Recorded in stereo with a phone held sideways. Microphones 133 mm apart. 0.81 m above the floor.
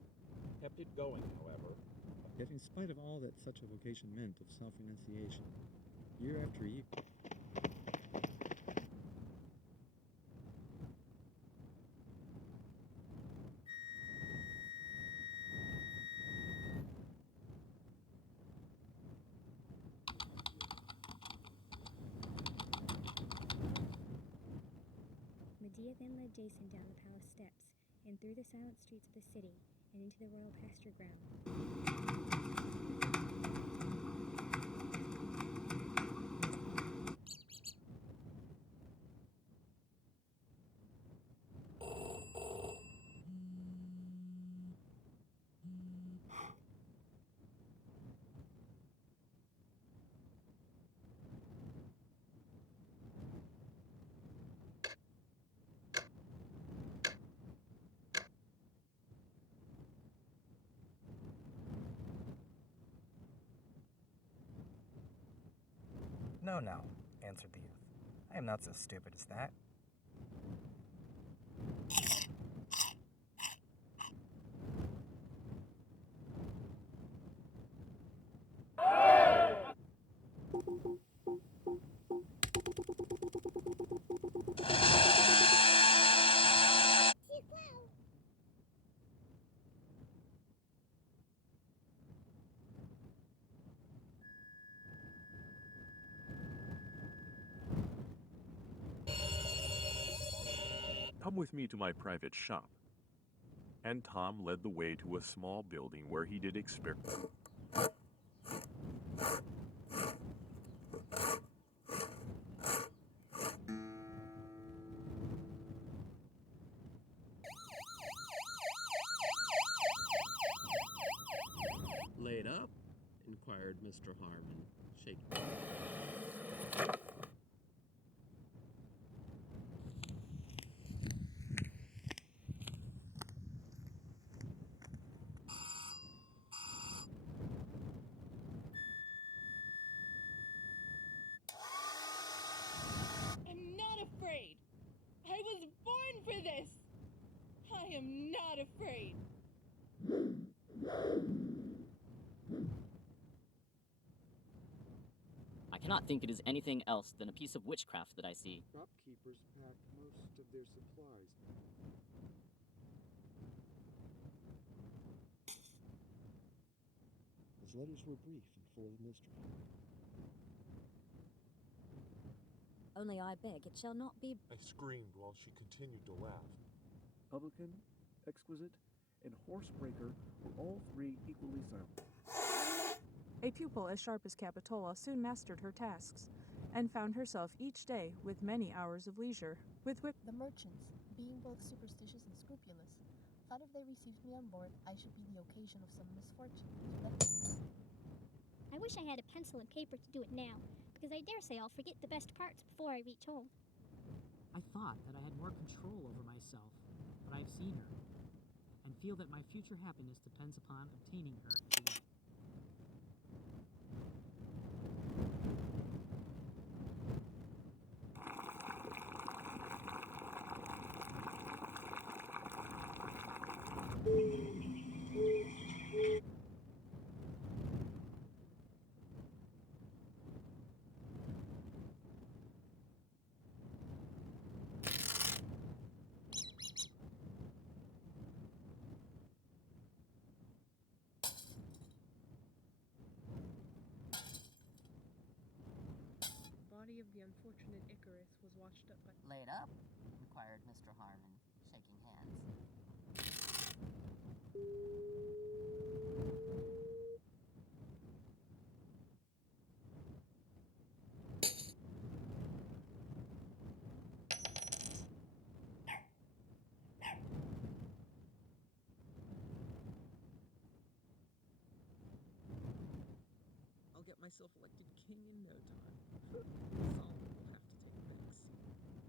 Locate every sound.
0.6 s a man speaking: 70° left (ahead or behind)
2.4 s a man speaking: 75° left (ahead or behind)
6.9 s running footsteps: 60° left (ahead or behind); by 8.9 s 75° left (ahead or behind)
13.7 s a flute: 45° left (ahead or behind)
20.1 s typing on a keyboard: 40° left (ahead or behind)
25.6 s a woman speaking: 60° left (ahead or behind)
31.5 s typing on a keyboard: 5° left (ahead or behind)
37.3 s a squeak: 45° right (ahead or behind)
41.8 s a phone ringing: 40° right (ahead or behind)
43.2 s a phone buzzing: 45° left (ahead or behind)
46.3 s breathing: 65° right (ahead or behind)
54.8 s ticking: 30° right (ahead or behind)
66.4 s a man speaking: 20° left (ahead or behind)
71.9 s chewing: 80° left
78.8 s a shout: 10° left (ahead or behind)
80.5 s typing on a keyboard: 75° right (ahead or behind)
84.6 s a blender: 45° left (ahead or behind)
87.2 s a child speaking: 85° left
94.2 s a flute: 75° right (ahead or behind)
99.1 s a fire alarm: 45° right (ahead or behind)
101.2 s a man speaking: 15° right (ahead or behind)
107.0 s sawing: 45° left (ahead or behind)
113.7 s a guitar: 25° right (ahead or behind)
117.4 s a siren: centre (ahead or behind); by 122.1 s 15° right (ahead or behind)
122.2 s a woman speaking: 75° left (ahead or behind)
125.3 s a drawer: 15° right (ahead or behind)
129.8 s footsteps: 45° left (ahead or behind); by 135.4 s 30° right (ahead or behind)
135.5 s a doorbell: 40° right (ahead or behind)
138.7 s a flute: 50° right (ahead or behind)
141.5 s a hair dryer: 30° left (ahead or behind)
143.5 s a shout: 80° left
150.0 s a whoosh: 30° left (ahead or behind)
155.7 s a man speaking: 45° left (ahead or behind)
158.7 s a woman speaking: 70° right (ahead or behind)
165.5 s breaking glass: 60° right (ahead or behind)
167.6 s a man speaking: 70° right (ahead or behind)
172.9 s a woman speaking: 35° left (ahead or behind)
174.5 s a man speaking: 40° right (ahead or behind)
177.3 s a man speaking: 15° right (ahead or behind)
182.0 s a hiss: 20° left (ahead or behind)
183.4 s a woman speaking: 20° right (ahead or behind)
190.2 s a woman speaking: 30° left (ahead or behind)
197.2 s a dropped coin: centre (ahead or behind)
198.7 s a woman speaking: 55° left (ahead or behind)
204.5 s a man speaking: 40° left (ahead or behind)
211.5 s a camera shutter: 55° left (ahead or behind)
218.2 s boiling: 15° right (ahead or behind)
224.1 s a bird: 75° left (ahead or behind)
234.8 s tearing paper: 15° right (ahead or behind)
236.3 s a squeak: 35° right (ahead or behind)
241.2 s breaking glass: 40° left (ahead or behind)
246.6 s a woman speaking: 10° left (ahead or behind)
249.2 s a woman speaking: 25° right (ahead or behind)
253.2 s tearing paper: 15° right (ahead or behind)
254.6 s an alarm: 75° right (ahead or behind)
261.4 s breaking glass: 45° right (ahead or behind)
264.3 s a dropped coin: 60° right (ahead or behind)
265.9 s a dog barking: 75° left (ahead or behind)
273.9 s a woman speaking: 40° left (ahead or behind)